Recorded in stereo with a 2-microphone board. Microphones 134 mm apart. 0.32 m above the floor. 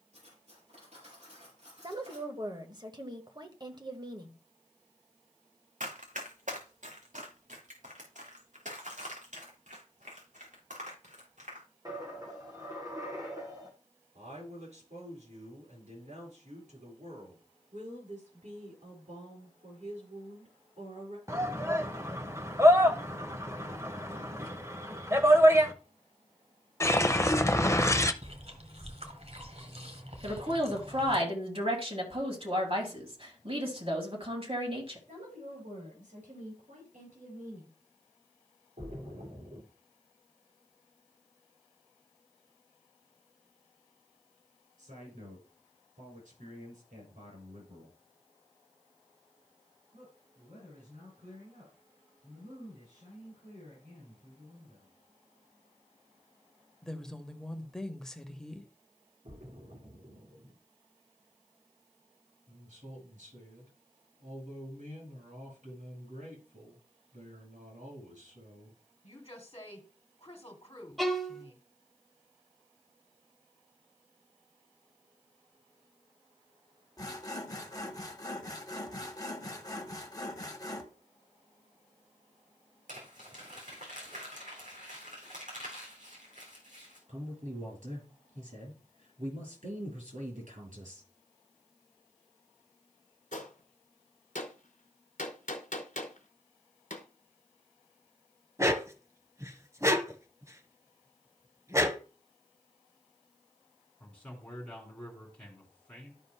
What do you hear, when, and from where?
0.1 s cutlery clinking: 55° right (ahead or behind), 4 m
1.8 s a woman speaking: 35° right (ahead or behind), 1.1 m
5.8 s running footsteps: 75° right (ahead or behind), 1.9 m; by 11.7 s 70° right (ahead or behind), 5.5 m
11.8 s a dropped coin: 30° right (ahead or behind), 2 m
14.2 s a man speaking: 65° right (ahead or behind), 5.5 m
17.7 s a woman speaking: 65° right (ahead or behind), 5.5 m
21.3 s a shout: 20° right (ahead or behind), 1.0 m
26.8 s a whoosh: 25° left (ahead or behind), 0.6 m
28.2 s chewing: 55° right (ahead or behind), 1.4 m
30.2 s a woman speaking: 45° right (ahead or behind), 2.5 m
35.1 s a woman speaking: 75° right (ahead or behind), 5.5 m
38.8 s a splash: 75° right (ahead or behind), 4 m
44.8 s a man speaking: 80° right, 7.5 m
49.9 s a man speaking: 75° right (ahead or behind), 6.5 m
56.8 s a woman speaking: 5° left (ahead or behind), 0.9 m
59.2 s a splash: 70° right (ahead or behind), 1.7 m
62.5 s a man speaking: 80° right, 4.5 m
69.0 s a woman speaking: 40° left (ahead or behind), 1.6 m
71.0 s a violin: centre (ahead or behind), 1.1 m
77.0 s sawing: 30° left (ahead or behind), 1.0 m
82.9 s crumpling: 80° right, 3.5 m
87.1 s a man speaking: 80° right, 5 m
93.3 s a gunshot: 75° left (ahead or behind), 1.0 m
98.6 s a dog barking: 20° right (ahead or behind), 0.7 m
104.0 s a man speaking: 10° left (ahead or behind), 3 m